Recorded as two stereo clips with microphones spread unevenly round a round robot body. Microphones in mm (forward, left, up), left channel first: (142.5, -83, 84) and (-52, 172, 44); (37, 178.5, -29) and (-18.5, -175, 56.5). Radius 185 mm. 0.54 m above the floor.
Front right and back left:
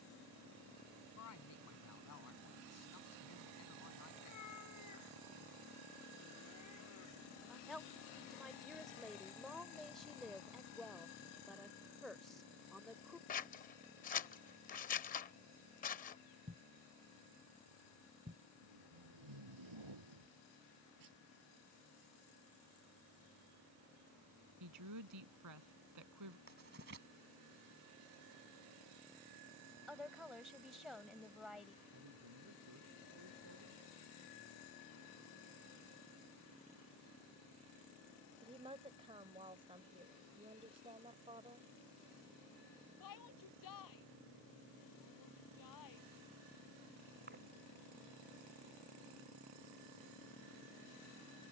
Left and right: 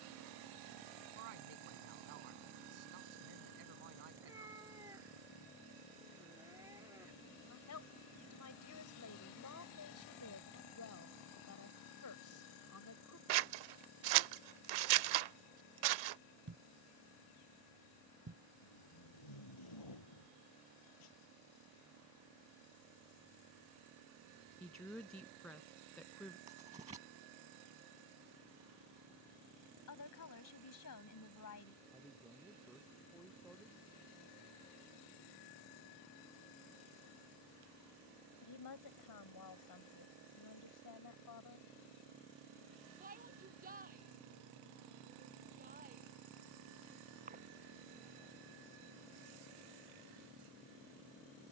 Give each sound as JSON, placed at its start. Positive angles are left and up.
{"t": 1.1, "sound": "a man speaking", "azimuth_deg": -100}
{"t": 4.1, "sound": "a cat meowing", "azimuth_deg": -20}
{"t": 7.5, "sound": "a woman speaking", "azimuth_deg": 40}
{"t": 13.3, "sound": "scissors", "azimuth_deg": -120}
{"t": 16.5, "sound": "a thud", "azimuth_deg": -160}
{"t": 18.6, "sound": "tape being pulled", "azimuth_deg": 110}
{"t": 24.6, "sound": "a woman speaking", "azimuth_deg": 170}
{"t": 26.5, "sound": "writing", "azimuth_deg": -175}
{"t": 29.9, "sound": "a woman speaking", "azimuth_deg": 40}
{"t": 31.9, "sound": "a man speaking", "azimuth_deg": 170}
{"t": 38.4, "sound": "a woman speaking", "azimuth_deg": 55}
{"t": 43.0, "sound": "a shout", "azimuth_deg": -30}
{"t": 47.3, "sound": "a splash", "azimuth_deg": -170}